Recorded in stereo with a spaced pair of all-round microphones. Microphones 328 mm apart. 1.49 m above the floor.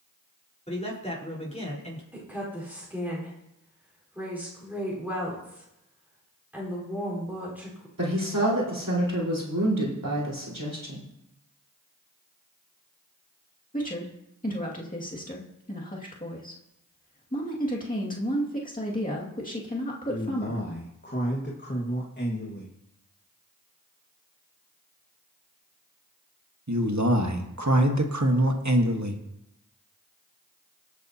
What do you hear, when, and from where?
0.7 s a man speaking: 20° left (ahead or behind), 4 m
2.1 s a woman speaking: 5° right (ahead or behind), 4.5 m
8.0 s a woman speaking: 75° right (ahead or behind), 4.5 m
13.7 s a woman speaking: 25° left (ahead or behind), 2 m
20.1 s a man speaking: 30° left (ahead or behind), 1.6 m
26.7 s a man speaking: 60° right (ahead or behind), 1.3 m